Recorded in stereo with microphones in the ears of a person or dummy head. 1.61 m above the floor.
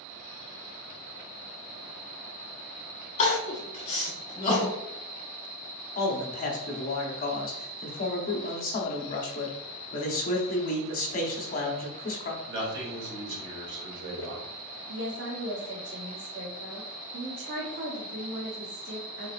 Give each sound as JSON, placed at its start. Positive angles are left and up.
{"t": 3.2, "sound": "crying", "side_deg": 35, "distance_m": 1.2}
{"t": 6.0, "sound": "a man speaking", "side_deg": 45, "distance_m": 0.9}
{"t": 12.5, "sound": "a man speaking", "side_deg": -70, "distance_m": 2.0}
{"t": 14.9, "sound": "a woman speaking", "side_deg": -75, "distance_m": 1.0}